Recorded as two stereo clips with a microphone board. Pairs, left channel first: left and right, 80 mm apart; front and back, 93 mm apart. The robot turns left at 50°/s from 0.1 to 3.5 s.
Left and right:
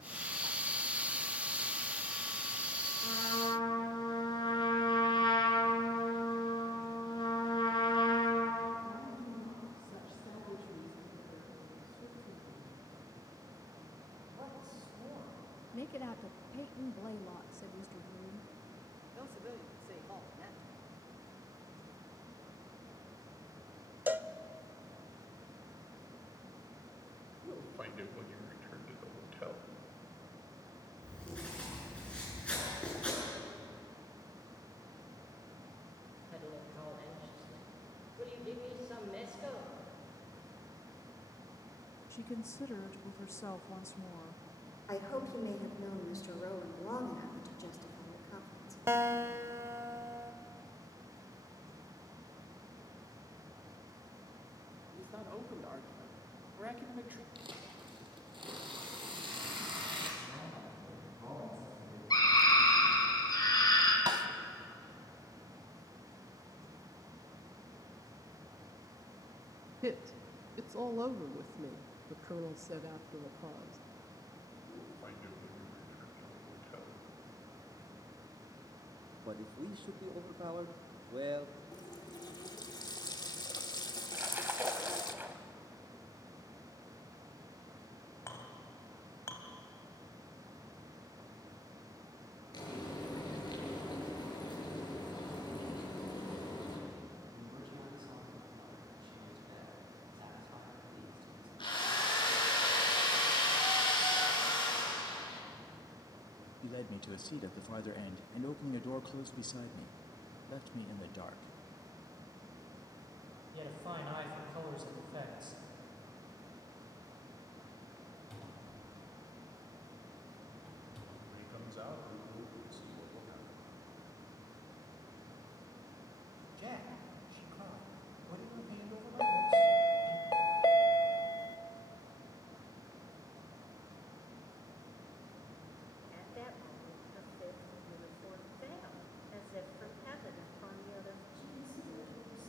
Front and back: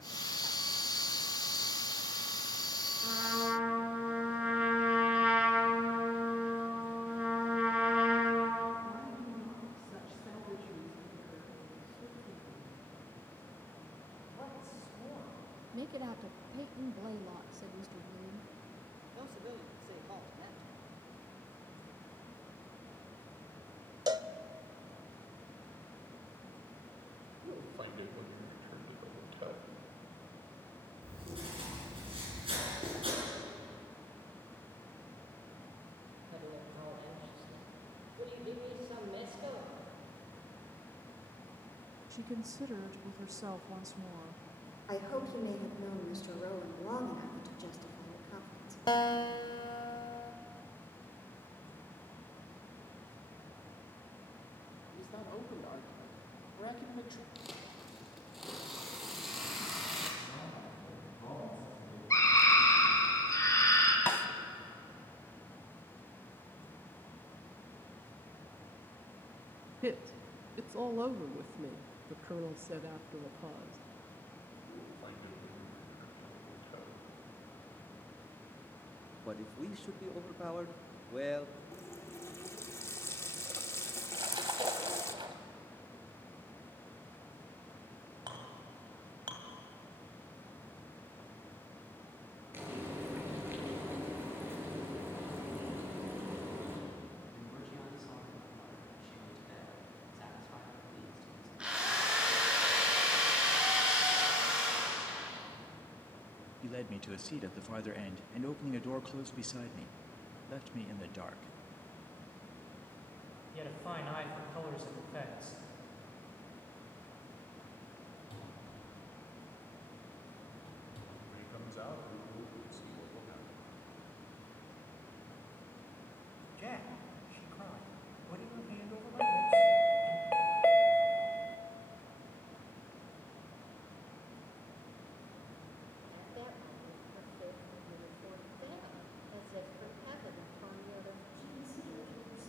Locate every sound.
3.0 s a trumpet: 125° left, 3 m; by 8.7 s 105° left, 3 m
8.8 s a woman speaking: 85° left, 9.5 m
14.3 s a man speaking: 60° right, 5 m
15.7 s a woman speaking: 145° left, 0.9 m
19.1 s a man speaking: 150° right, 1.7 m
24.1 s a cowbell: 150° right, 0.6 m
27.4 s a man speaking: 160° right, 2.5 m
31.0 s writing: 165° left, 8.5 m
36.2 s a man speaking: 170° right, 3 m
42.1 s a woman speaking: 135° left, 0.9 m
44.9 s a woman speaking: 45° left, 3 m
48.9 s a guitar: 30° right, 1.1 m
54.9 s a man speaking: 25° right, 2.0 m
57.4 s tearing paper: 90° right, 5 m
60.2 s a man speaking: 30° right, 6 m
62.1 s a scream: 55° left, 6.5 m
64.1 s a snare drum: 65° right, 1.4 m
69.8 s a woman speaking: 125° right, 0.8 m
74.6 s a man speaking: 35° left, 4 m
79.2 s a man speaking: 85° right, 1.0 m
81.7 s a running tap: 60° left, 1.4 m
84.1 s a splash: 150° right, 1.6 m
88.3 s a clink: 145° left, 3 m
92.5 s frying: 115° left, 8.5 m
97.3 s a man speaking: 85° right, 6 m
101.6 s a drill: 100° left, 6.5 m
106.6 s a man speaking: 80° left, 0.8 m
113.5 s a man speaking: 75° right, 4.5 m
118.3 s a cupboard door: 5° left, 5 m
121.3 s a man speaking: 55° right, 3.5 m
126.6 s a man speaking: 65° right, 3 m
129.2 s a chime: 70° left, 1.2 m
136.1 s a woman speaking: 155° left, 2.5 m
141.3 s a woman speaking: 65° left, 7.5 m